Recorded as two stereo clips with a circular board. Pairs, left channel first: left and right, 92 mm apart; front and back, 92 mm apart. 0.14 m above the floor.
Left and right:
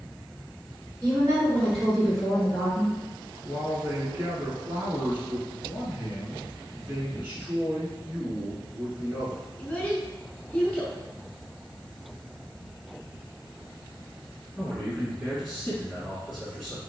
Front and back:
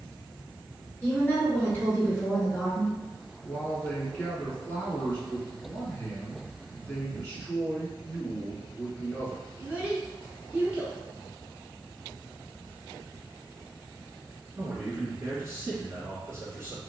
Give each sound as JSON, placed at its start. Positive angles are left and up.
{"t": 1.0, "sound": "a woman speaking", "azimuth_deg": -60, "distance_m": 1.5}
{"t": 3.4, "sound": "a man speaking", "azimuth_deg": -45, "distance_m": 1.1}
{"t": 9.6, "sound": "a child speaking", "azimuth_deg": 140, "distance_m": 0.8}
{"t": 14.6, "sound": "a man speaking", "azimuth_deg": 180, "distance_m": 1.5}